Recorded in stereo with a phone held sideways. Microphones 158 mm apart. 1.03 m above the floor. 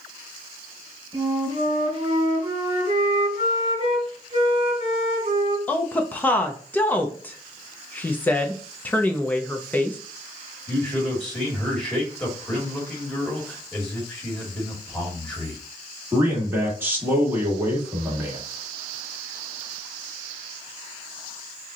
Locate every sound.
1.1 s a flute: 35° right (ahead or behind), 2 m
5.7 s a woman speaking: 10° left (ahead or behind), 0.7 m
10.7 s a man speaking: 5° left (ahead or behind), 2.5 m
16.1 s a man speaking: 15° right (ahead or behind), 2 m